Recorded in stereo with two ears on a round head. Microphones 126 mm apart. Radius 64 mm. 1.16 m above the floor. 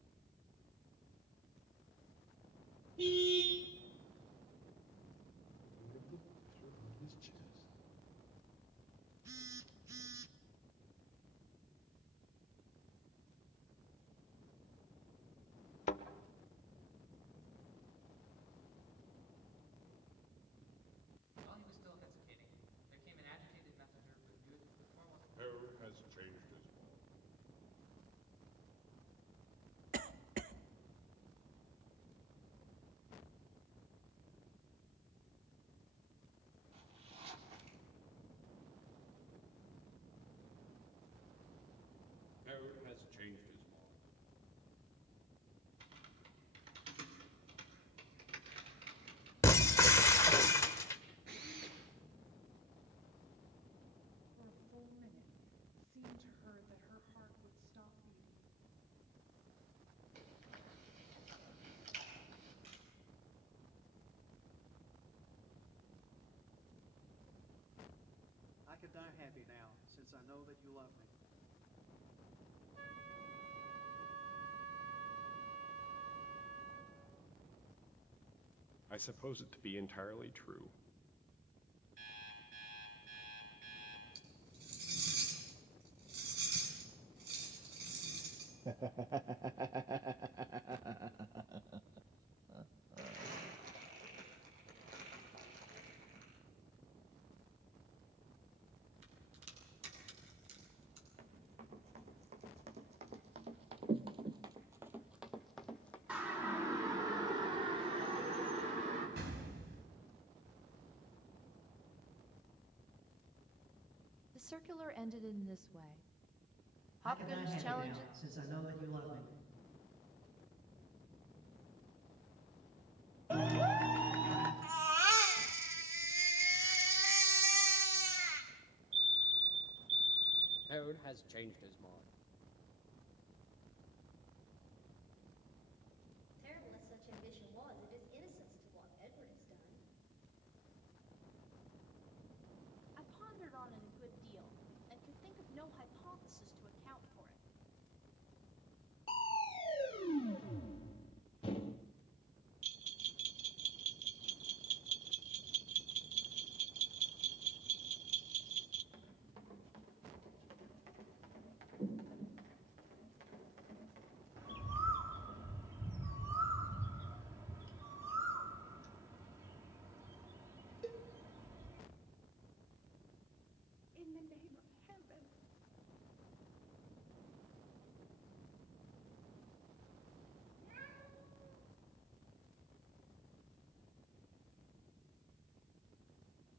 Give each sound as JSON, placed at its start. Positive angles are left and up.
{"t": 3.0, "sound": "a car horn", "side_deg": -40, "distance_m": 9.5}
{"t": 5.6, "sound": "a man speaking", "side_deg": 75, "distance_m": 3.0}
{"t": 9.2, "sound": "a phone buzzing", "side_deg": -20, "distance_m": 0.7}
{"t": 15.9, "sound": "a thud", "side_deg": 55, "distance_m": 1.2}
{"t": 21.4, "sound": "a man speaking", "side_deg": -75, "distance_m": 7.5}
{"t": 25.4, "sound": "a man speaking", "side_deg": -35, "distance_m": 3.5}
{"t": 29.9, "sound": "a cough", "side_deg": -60, "distance_m": 1.1}
{"t": 36.7, "sound": "a zipper", "side_deg": -45, "distance_m": 3.0}
{"t": 42.5, "sound": "a man speaking", "side_deg": -55, "distance_m": 4.0}
{"t": 45.8, "sound": "typing on a keyboard", "side_deg": -40, "distance_m": 4.0}
{"t": 49.4, "sound": "breaking glass", "side_deg": 20, "distance_m": 1.3}
{"t": 51.3, "sound": "a drill", "side_deg": -75, "distance_m": 8.0}
{"t": 54.4, "sound": "a woman speaking", "side_deg": -80, "distance_m": 3.0}
{"t": 60.1, "sound": "chewing", "side_deg": -50, "distance_m": 6.0}
{"t": 62.6, "sound": "a camera shutter", "side_deg": -45, "distance_m": 5.0}
{"t": 68.7, "sound": "a man speaking", "side_deg": -15, "distance_m": 2.0}
{"t": 72.7, "sound": "a flute", "side_deg": -45, "distance_m": 4.5}
{"t": 78.9, "sound": "a man speaking", "side_deg": 10, "distance_m": 0.8}
{"t": 82.0, "sound": "an alarm clock", "side_deg": -65, "distance_m": 9.0}
{"t": 84.2, "sound": "cutlery clinking", "side_deg": -85, "distance_m": 5.5}
{"t": 88.7, "sound": "laughter", "side_deg": -25, "distance_m": 0.5}
{"t": 93.0, "sound": "crumpling", "side_deg": -60, "distance_m": 8.0}
{"t": 99.0, "sound": "a crack", "side_deg": -50, "distance_m": 8.0}
{"t": 101.2, "sound": "running footsteps", "side_deg": -50, "distance_m": 3.5}
{"t": 106.1, "sound": "a siren", "side_deg": -10, "distance_m": 3.5}
{"t": 109.2, "sound": "an explosion", "side_deg": -85, "distance_m": 4.5}
{"t": 114.3, "sound": "a woman speaking", "side_deg": -5, "distance_m": 1.2}
{"t": 117.0, "sound": "a man speaking", "side_deg": -55, "distance_m": 8.0}
{"t": 123.3, "sound": "a clap", "side_deg": -15, "distance_m": 2.5}
{"t": 124.6, "sound": "a baby crying", "side_deg": -20, "distance_m": 3.0}
{"t": 128.9, "sound": "a fire alarm", "side_deg": -45, "distance_m": 5.5}
{"t": 130.7, "sound": "a man speaking", "side_deg": 25, "distance_m": 0.7}
{"t": 136.4, "sound": "a woman speaking", "side_deg": -60, "distance_m": 5.5}
{"t": 143.0, "sound": "a woman speaking", "side_deg": -5, "distance_m": 2.5}
{"t": 149.1, "sound": "crushing", "side_deg": 35, "distance_m": 0.9}
{"t": 152.6, "sound": "a bell", "side_deg": -55, "distance_m": 0.7}
{"t": 158.9, "sound": "running footsteps", "side_deg": -35, "distance_m": 7.0}
{"t": 164.4, "sound": "a bird", "side_deg": -20, "distance_m": 1.6}
{"t": 170.8, "sound": "a cowbell", "side_deg": 5, "distance_m": 2.5}
{"t": 173.9, "sound": "a woman speaking", "side_deg": -10, "distance_m": 1.4}
{"t": 180.6, "sound": "a cat meowing", "side_deg": -65, "distance_m": 4.0}